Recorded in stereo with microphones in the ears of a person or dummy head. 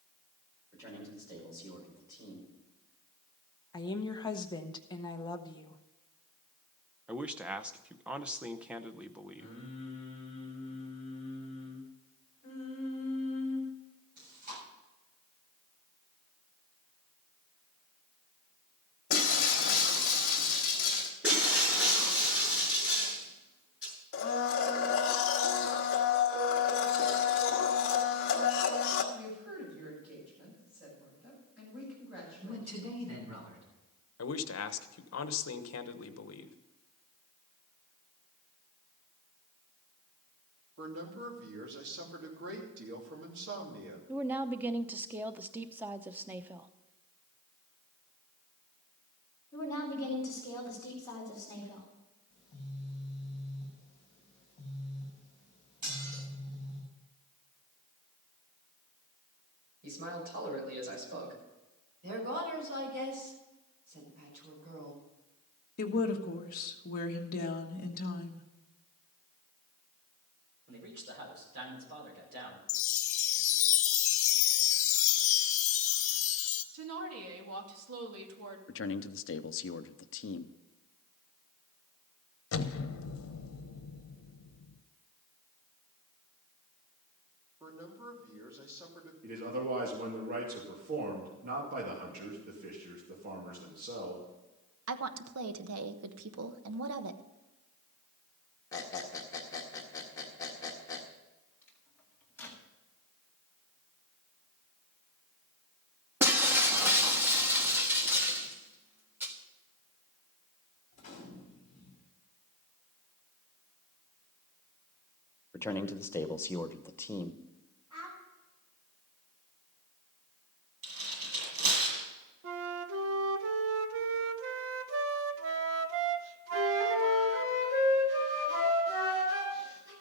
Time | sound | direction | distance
0.7 | a man speaking | 20° right (ahead or behind) | 5 m
3.7 | a woman speaking | 20° left (ahead or behind) | 0.8 m
7.1 | a man speaking | 10° right (ahead or behind) | 0.6 m
9.4 | singing | 25° left (ahead or behind) | 5 m
14.2 | chewing | 45° right (ahead or behind) | 8 m
19.1 | breaking glass | 40° left (ahead or behind) | 2.5 m
21.2 | breaking glass | 5° right (ahead or behind) | 7 m
24.1 | a blender | 40° left (ahead or behind) | 1.3 m
29.1 | a woman speaking | 15° right (ahead or behind) | 7.5 m
32.4 | a man speaking | 35° right (ahead or behind) | 8.5 m
34.2 | a man speaking | 70° left (ahead or behind) | 1.1 m
40.8 | a man speaking | 60° right (ahead or behind) | 3 m
44.1 | a woman speaking | 10° right (ahead or behind) | 0.9 m
49.5 | a woman speaking | 15° left (ahead or behind) | 4.5 m
52.3 | a phone buzzing | 30° left (ahead or behind) | 5 m
55.8 | dishes clattering | 45° right (ahead or behind) | 7.5 m
59.8 | a man speaking | 50° right (ahead or behind) | 5.5 m
62.0 | a woman speaking | 45° right (ahead or behind) | 5.5 m
65.8 | a woman speaking | 40° left (ahead or behind) | 1.2 m
70.7 | a man speaking | 50° right (ahead or behind) | 5.5 m
72.7 | a chime | 40° left (ahead or behind) | 0.9 m
76.7 | a woman speaking | 85° right | 2.5 m
78.7 | a man speaking | 55° left (ahead or behind) | 0.7 m
82.5 | an explosion | 80° left | 1.1 m
87.6 | a man speaking | 15° right (ahead or behind) | 2.5 m
89.2 | a man speaking | 50° right (ahead or behind) | 2.5 m
94.9 | a woman speaking | 85° right | 1.2 m
98.7 | a squeak | 15° left (ahead or behind) | 1.7 m
101.6 | a microwave | 10° left (ahead or behind) | 1.8 m
106.2 | breaking glass | 15° right (ahead or behind) | 1.3 m
110.9 | a gunshot | 30° left (ahead or behind) | 3 m
115.5 | a man speaking | 15° left (ahead or behind) | 0.9 m
117.9 | a child speaking | 25° right (ahead or behind) | 7.5 m
120.8 | tearing paper | 80° right | 7 m
122.4 | a flute | 75° right (ahead or behind) | 1.1 m
126.5 | a flute | 20° right (ahead or behind) | 7.5 m